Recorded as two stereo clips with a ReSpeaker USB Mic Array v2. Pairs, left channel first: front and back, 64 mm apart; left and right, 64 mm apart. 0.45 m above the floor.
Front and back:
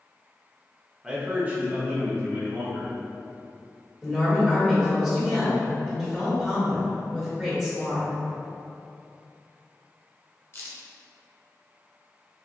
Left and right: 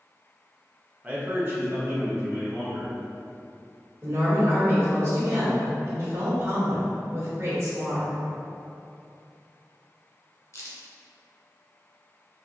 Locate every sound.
1.0 s a man speaking: 110° right, 0.8 m; by 2.9 s 130° right, 2 m
4.0 s a woman speaking: 100° right, 1.6 m
10.5 s a crack: 50° left, 1.3 m